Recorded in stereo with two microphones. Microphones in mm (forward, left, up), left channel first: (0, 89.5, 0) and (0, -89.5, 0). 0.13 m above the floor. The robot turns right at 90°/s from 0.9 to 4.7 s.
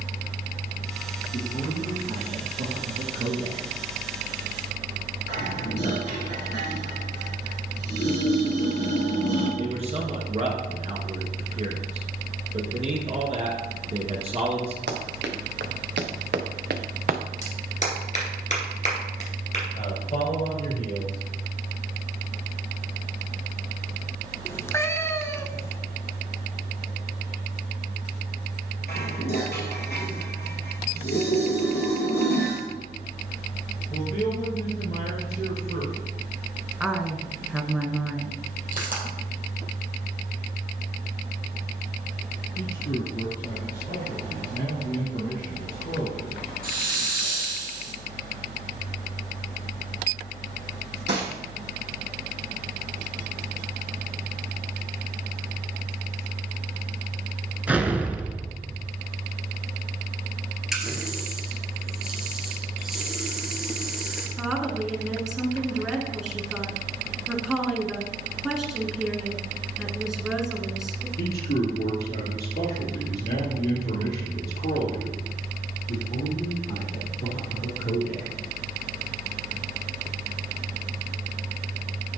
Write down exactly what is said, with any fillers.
The audio file of the codec. They were somewhat rough in outward appearance, but beneath all that, they had solid. Uh, follow on your heels. We'll deal with this environment here first. I have my mind. Each group works on its specialties and the information disclosed. Probably it meant something dreadful, she thought, recalling the question period at Miss Rosalie's. Each group works on its specialties and the information that's correlated. The audio file of the codec.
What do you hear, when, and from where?
1.3 s a man speaking: 130° left, 3 m; by 3.7 s 20° right, 3 m
5.3 s dishes clattering: 75° left (ahead or behind), 4 m
9.6 s a man speaking: 35° right (ahead or behind), 1.7 m
14.9 s running footsteps: 80° right, 1.7 m; by 17.2 s 45° right (ahead or behind), 0.8 m
17.4 s a clap: 40° left (ahead or behind), 2 m
19.7 s a man speaking: 40° left (ahead or behind), 4 m
24.4 s a cat meowing: 15° left (ahead or behind), 0.5 m
28.9 s dishes clattering: 65° left (ahead or behind), 1.9 m
33.9 s a man speaking: 35° left (ahead or behind), 3.5 m
36.8 s a woman speaking: 5° right (ahead or behind), 1.1 m
38.7 s a pop: 50° right (ahead or behind), 3.5 m
42.5 s a man speaking: 60° left (ahead or behind), 3.5 m
46.6 s a hiss: 55° right (ahead or behind), 3 m
51.1 s a gunshot: 75° right (ahead or behind), 3 m
57.7 s an explosion: 10° right (ahead or behind), 0.7 m
60.7 s a running tap: centre (ahead or behind), 1.6 m
64.4 s a woman speaking: centre (ahead or behind), 1.4 m
71.2 s a man speaking: 65° left (ahead or behind), 4 m
75.9 s a man speaking: 55° left (ahead or behind), 2.5 m